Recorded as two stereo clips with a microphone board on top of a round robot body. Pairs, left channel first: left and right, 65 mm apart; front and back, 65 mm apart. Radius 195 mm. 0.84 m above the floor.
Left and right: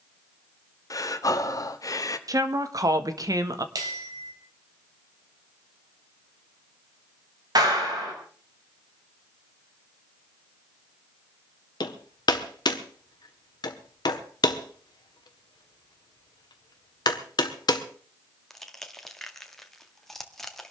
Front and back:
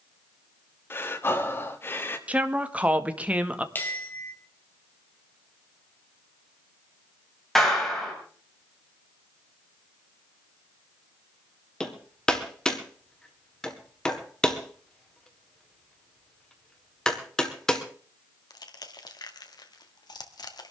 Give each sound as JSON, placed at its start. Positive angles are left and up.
{"t": 0.9, "sound": "breathing", "azimuth_deg": 55, "distance_m": 1.4}
{"t": 2.3, "sound": "a woman speaking", "azimuth_deg": -110, "distance_m": 1.8}
{"t": 3.8, "sound": "a bell", "azimuth_deg": -65, "distance_m": 3.5}
{"t": 7.5, "sound": "a clap", "azimuth_deg": -85, "distance_m": 6.0}
{"t": 11.8, "sound": "hammering", "azimuth_deg": 80, "distance_m": 1.6}
{"t": 18.5, "sound": "crushing", "azimuth_deg": 5, "distance_m": 2.0}